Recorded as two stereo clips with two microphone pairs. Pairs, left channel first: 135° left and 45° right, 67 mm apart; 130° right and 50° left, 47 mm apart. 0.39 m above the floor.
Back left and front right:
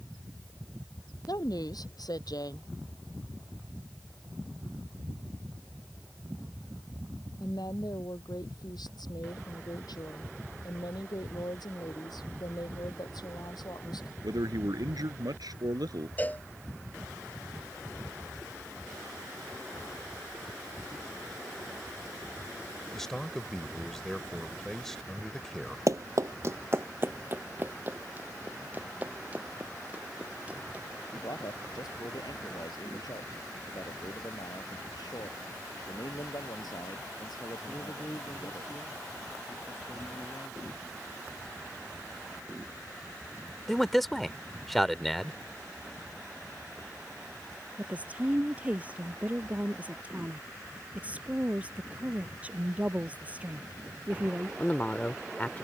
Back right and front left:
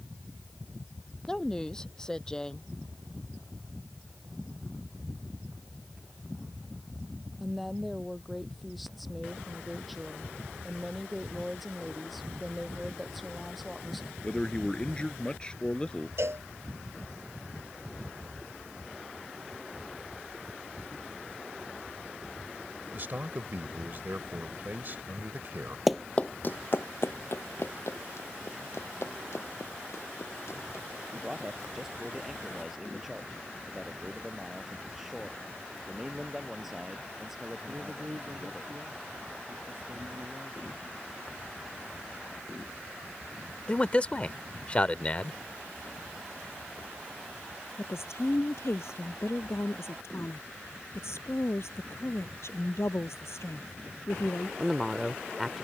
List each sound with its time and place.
1.3 s a woman speaking: 155° left
7.4 s a woman speaking: 140° left
14.2 s a man speaking: 60° right
16.2 s a cowbell: 70° left
22.9 s a man speaking: 55° left
25.9 s running footsteps: 35° right; by 31.0 s 110° right
31.1 s a man speaking: 135° left
37.7 s a man speaking: 95° left
43.7 s a man speaking: 140° right
47.8 s a woman speaking: 115° right
54.6 s a man speaking: 140° left